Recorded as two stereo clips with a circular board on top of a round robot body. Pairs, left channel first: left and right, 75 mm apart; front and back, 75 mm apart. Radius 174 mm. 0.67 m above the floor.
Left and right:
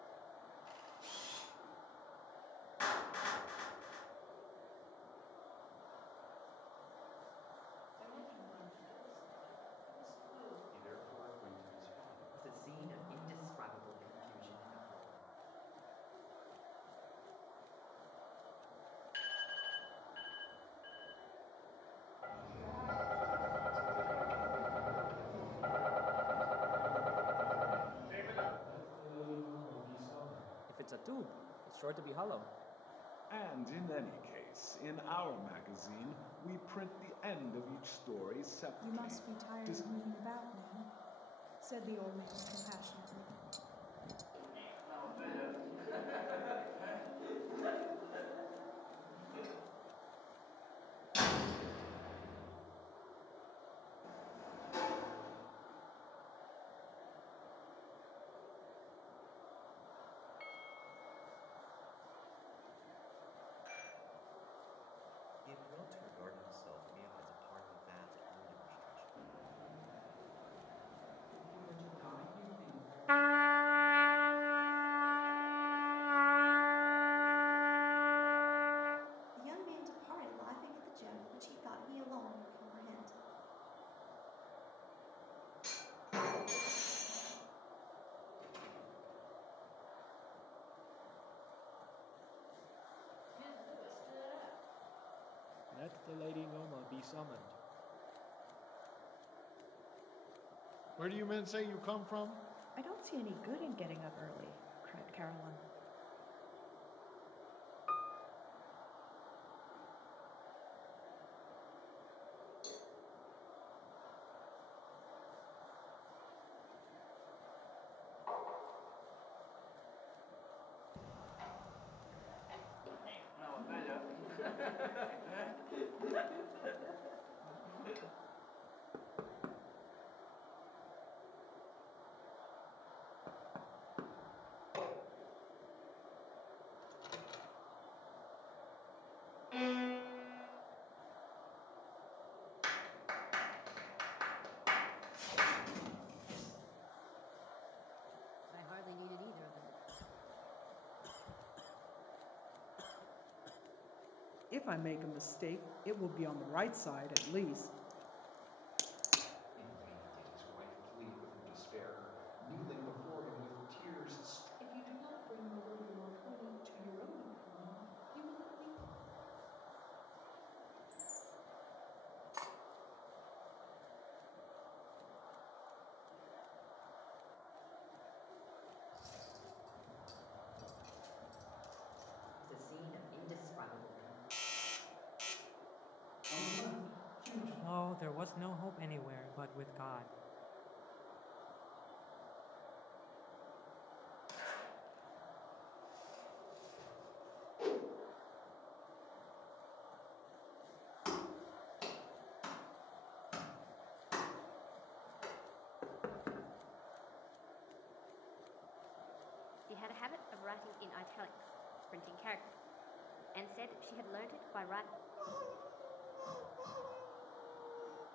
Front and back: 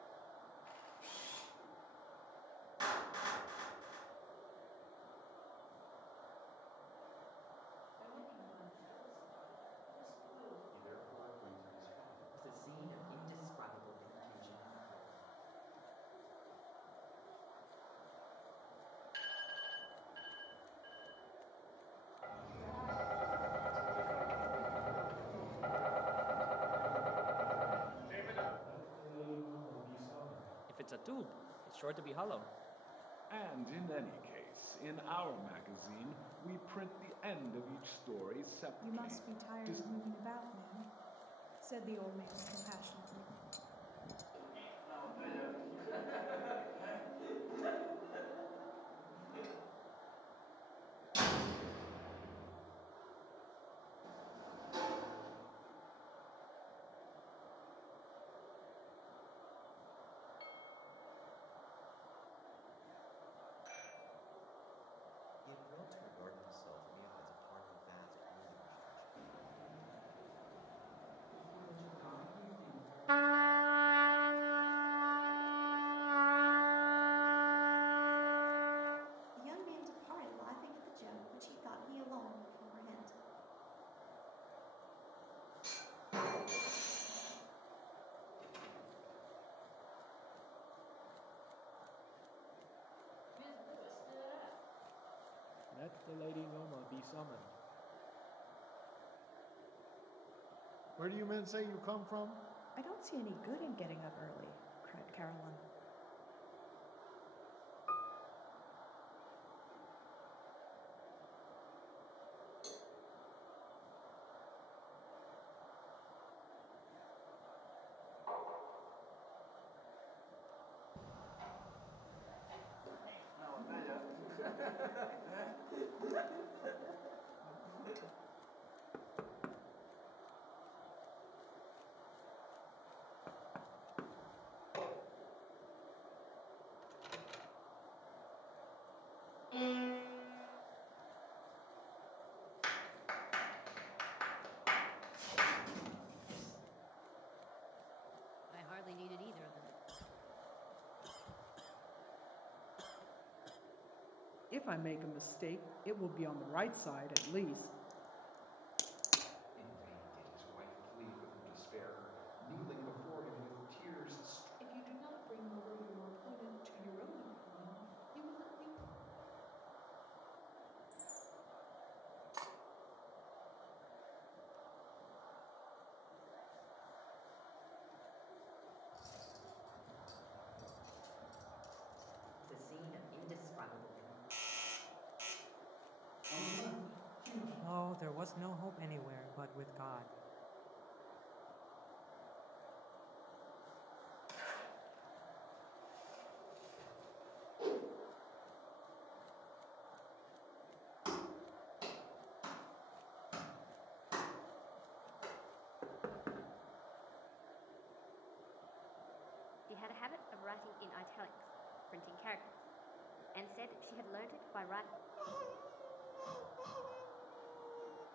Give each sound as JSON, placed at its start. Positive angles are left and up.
{"t": 0.7, "sound": "a camera shutter", "azimuth_deg": -70, "distance_m": 1.2}
{"t": 2.8, "sound": "a clap", "azimuth_deg": 160, "distance_m": 5.0}
{"t": 8.0, "sound": "a woman speaking", "azimuth_deg": 180, "distance_m": 5.0}
{"t": 10.7, "sound": "a man speaking", "azimuth_deg": -175, "distance_m": 3.0}
{"t": 12.3, "sound": "a man speaking", "azimuth_deg": -160, "distance_m": 2.5}
{"t": 19.1, "sound": "an alarm", "azimuth_deg": -145, "distance_m": 4.0}
{"t": 22.2, "sound": "tapping", "azimuth_deg": -90, "distance_m": 3.0}
{"t": 28.6, "sound": "a man speaking", "azimuth_deg": 125, "distance_m": 4.0}
{"t": 30.7, "sound": "a man speaking", "azimuth_deg": -85, "distance_m": 0.6}
{"t": 33.3, "sound": "a man speaking", "azimuth_deg": 125, "distance_m": 0.9}
{"t": 38.8, "sound": "a woman speaking", "azimuth_deg": -130, "distance_m": 1.0}
{"t": 42.2, "sound": "cutlery clinking", "azimuth_deg": -55, "distance_m": 0.5}
{"t": 44.3, "sound": "laughter", "azimuth_deg": -100, "distance_m": 3.5}
{"t": 51.1, "sound": "a door slam", "azimuth_deg": 165, "distance_m": 4.5}
{"t": 54.0, "sound": "a sliding door", "azimuth_deg": 145, "distance_m": 0.8}
{"t": 60.4, "sound": "a bell", "azimuth_deg": -20, "distance_m": 0.6}
{"t": 63.6, "sound": "a rattle", "azimuth_deg": -150, "distance_m": 4.5}
{"t": 65.5, "sound": "a man speaking", "azimuth_deg": -35, "distance_m": 1.3}
{"t": 69.2, "sound": "footsteps", "azimuth_deg": -85, "distance_m": 0.7}
{"t": 71.3, "sound": "a woman speaking", "azimuth_deg": -165, "distance_m": 6.0}
{"t": 73.1, "sound": "a trumpet", "azimuth_deg": -155, "distance_m": 0.6}
{"t": 79.4, "sound": "a woman speaking", "azimuth_deg": -130, "distance_m": 1.9}
{"t": 85.6, "sound": "a clunk", "azimuth_deg": 170, "distance_m": 3.5}
{"t": 88.4, "sound": "a rattle", "azimuth_deg": -100, "distance_m": 3.0}
{"t": 93.3, "sound": "a woman speaking", "azimuth_deg": -130, "distance_m": 3.0}
{"t": 95.7, "sound": "a man speaking", "azimuth_deg": -15, "distance_m": 0.7}
{"t": 101.0, "sound": "a man speaking", "azimuth_deg": 180, "distance_m": 0.7}
{"t": 102.8, "sound": "a woman speaking", "azimuth_deg": -40, "distance_m": 0.8}
{"t": 107.9, "sound": "a piano", "azimuth_deg": 0, "distance_m": 0.5}
{"t": 112.6, "sound": "a cowbell", "azimuth_deg": 100, "distance_m": 1.9}
{"t": 118.3, "sound": "tapping", "azimuth_deg": 170, "distance_m": 3.0}
{"t": 121.0, "sound": "ticking", "azimuth_deg": -175, "distance_m": 1.8}
{"t": 122.9, "sound": "laughter", "azimuth_deg": 155, "distance_m": 0.6}
{"t": 128.9, "sound": "knocking", "azimuth_deg": -80, "distance_m": 0.5}
{"t": 134.7, "sound": "hammering", "azimuth_deg": -60, "distance_m": 3.5}
{"t": 136.8, "sound": "a microwave", "azimuth_deg": 90, "distance_m": 1.1}
{"t": 139.5, "sound": "a violin", "azimuth_deg": -15, "distance_m": 1.0}
{"t": 142.6, "sound": "a clap", "azimuth_deg": -80, "distance_m": 2.5}
{"t": 144.9, "sound": "tape being pulled", "azimuth_deg": 165, "distance_m": 4.5}
{"t": 148.5, "sound": "a woman speaking", "azimuth_deg": -85, "distance_m": 0.7}
{"t": 149.9, "sound": "a cough", "azimuth_deg": 100, "distance_m": 0.5}
{"t": 154.5, "sound": "a woman speaking", "azimuth_deg": 50, "distance_m": 0.7}
{"t": 157.2, "sound": "a crack", "azimuth_deg": -45, "distance_m": 0.6}
{"t": 159.6, "sound": "a man speaking", "azimuth_deg": -115, "distance_m": 3.5}
{"t": 164.6, "sound": "a woman speaking", "azimuth_deg": -95, "distance_m": 2.0}
{"t": 168.8, "sound": "a thud", "azimuth_deg": 140, "distance_m": 6.0}
{"t": 170.9, "sound": "a chime", "azimuth_deg": 155, "distance_m": 0.7}
{"t": 172.3, "sound": "cutlery clinking", "azimuth_deg": -140, "distance_m": 0.7}
{"t": 178.9, "sound": "cutlery clinking", "azimuth_deg": -45, "distance_m": 1.8}
{"t": 182.4, "sound": "a man speaking", "azimuth_deg": 130, "distance_m": 2.5}
{"t": 184.3, "sound": "a doorbell", "azimuth_deg": 160, "distance_m": 1.7}
{"t": 186.3, "sound": "a man speaking", "azimuth_deg": -175, "distance_m": 5.0}
{"t": 187.6, "sound": "a man speaking", "azimuth_deg": 145, "distance_m": 0.6}
{"t": 194.3, "sound": "a zipper", "azimuth_deg": 125, "distance_m": 2.5}
{"t": 197.6, "sound": "a whoosh", "azimuth_deg": 175, "distance_m": 1.3}
{"t": 201.1, "sound": "a clap", "azimuth_deg": 170, "distance_m": 3.5}
{"t": 205.8, "sound": "knocking", "azimuth_deg": 140, "distance_m": 1.2}
{"t": 209.7, "sound": "a woman speaking", "azimuth_deg": 45, "distance_m": 0.7}
{"t": 214.9, "sound": "crying", "azimuth_deg": -85, "distance_m": 1.1}